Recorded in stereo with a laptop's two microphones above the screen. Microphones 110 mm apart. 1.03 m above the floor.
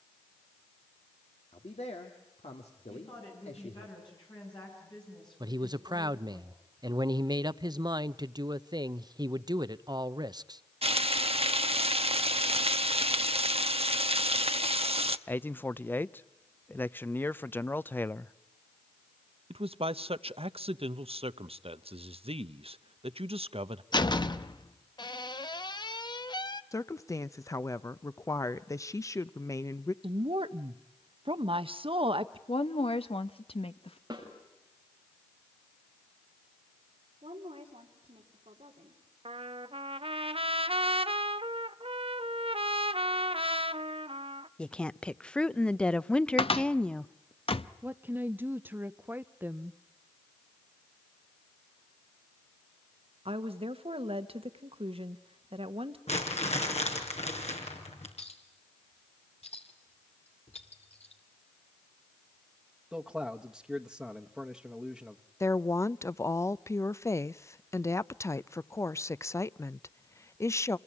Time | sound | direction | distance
1.5 | a man speaking | 80° left | 2 m
2.9 | a woman speaking | 45° left (ahead or behind) | 9.5 m
5.4 | a man speaking | 40° right (ahead or behind) | 0.7 m
10.8 | frying | 65° right (ahead or behind) | 0.8 m
15.3 | a man speaking | 20° left (ahead or behind) | 0.6 m
19.5 | a man speaking | 60° right (ahead or behind) | 0.7 m
23.9 | a door slam | 40° left (ahead or behind) | 0.7 m
26.7 | a woman speaking | 30° left (ahead or behind) | 0.6 m
30.0 | a woman speaking | 55° right (ahead or behind) | 0.9 m
32.5 | a woman speaking | 60° left (ahead or behind) | 0.8 m
34.1 | a snare drum | 35° right (ahead or behind) | 6.5 m
37.2 | a woman speaking | 75° right (ahead or behind) | 2.5 m
39.2 | a trumpet | 60° right (ahead or behind) | 0.5 m
44.6 | a woman speaking | 10° left (ahead or behind) | 0.6 m
46.4 | a cupboard door | 60° left (ahead or behind) | 0.8 m
47.8 | a woman speaking | 15° right (ahead or behind) | 0.6 m
53.2 | a woman speaking | 60° right (ahead or behind) | 1.4 m
56.1 | crumpling | 80° left | 4.5 m
58.2 | a clink | 70° left (ahead or behind) | 2.5 m
62.9 | a man speaking | 5° right (ahead or behind) | 1.2 m
65.4 | a woman speaking | 25° left (ahead or behind) | 0.5 m